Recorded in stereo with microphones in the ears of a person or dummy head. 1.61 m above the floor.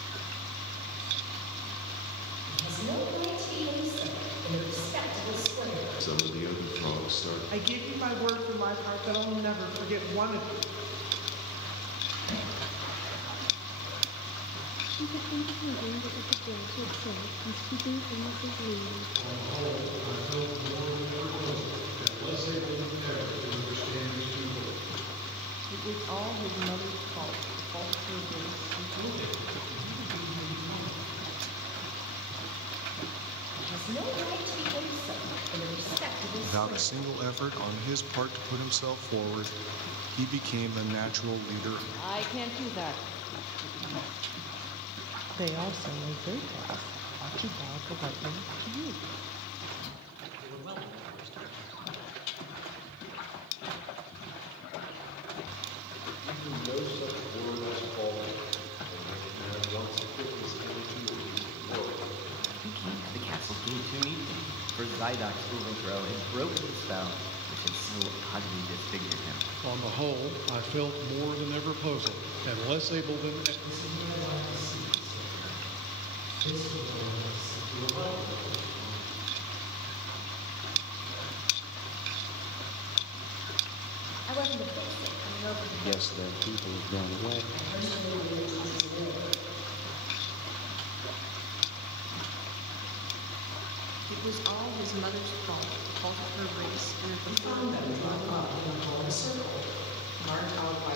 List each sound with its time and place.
2.5 s a woman speaking: 40° right (ahead or behind), 6.5 m
6.0 s a man speaking: 45° left (ahead or behind), 1.2 m
7.5 s a woman speaking: 50° right (ahead or behind), 1.9 m
12.1 s a splash: 80° right, 5 m
14.9 s a woman speaking: 20° left (ahead or behind), 0.5 m
19.2 s a man speaking: 20° right (ahead or behind), 6 m
25.7 s a woman speaking: 5° right (ahead or behind), 1.3 m
28.9 s a man speaking: 65° right (ahead or behind), 2.5 m
33.6 s a woman speaking: 10° right (ahead or behind), 2 m
36.4 s a man speaking: 80° right, 0.5 m
41.9 s a woman speaking: 5° left (ahead or behind), 0.7 m
45.4 s a woman speaking: 15° right (ahead or behind), 0.7 m
50.4 s a man speaking: 60° right (ahead or behind), 2 m
56.2 s a man speaking: 40° left (ahead or behind), 3 m
62.6 s a man speaking: 10° right (ahead or behind), 1.3 m
69.6 s a man speaking: 35° right (ahead or behind), 0.7 m
73.6 s a man speaking: 75° right (ahead or behind), 5.5 m
77.7 s a man speaking: 15° right (ahead or behind), 6.5 m
84.3 s a woman speaking: 25° left (ahead or behind), 2.0 m
85.6 s a man speaking: 30° left (ahead or behind), 0.9 m
87.5 s a woman speaking: 85° left, 4 m
94.1 s a woman speaking: 65° right (ahead or behind), 1.4 m
97.3 s a woman speaking: 65° left (ahead or behind), 5 m